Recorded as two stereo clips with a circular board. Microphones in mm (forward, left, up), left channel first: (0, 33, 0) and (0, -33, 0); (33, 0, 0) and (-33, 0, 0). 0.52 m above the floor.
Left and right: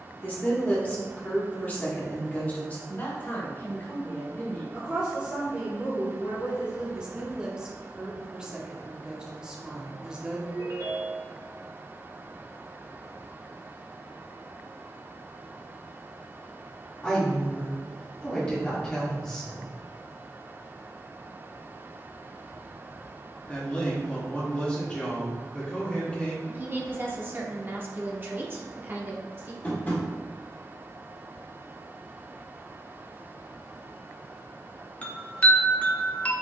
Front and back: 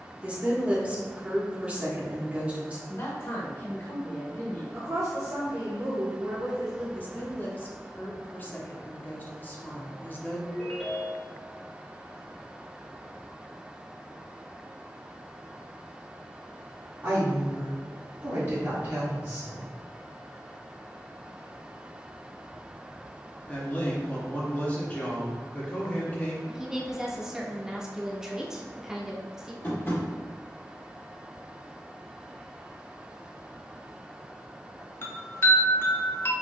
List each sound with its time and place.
0.2 s a woman speaking: 130° left, 0.9 m
2.9 s a man speaking: 45° left, 1.9 m
4.7 s a woman speaking: 155° right, 1.5 m
6.9 s a woman speaking: 25° right, 0.7 m
10.5 s a ringtone: 80° right, 1.2 m
17.0 s a woman speaking: 150° left, 1.5 m
23.5 s a man speaking: 35° left, 1.5 m
26.5 s a woman speaking: 105° right, 0.8 m
29.6 s tapping: 40° left, 1.8 m
35.0 s a chime: 30° left, 0.6 m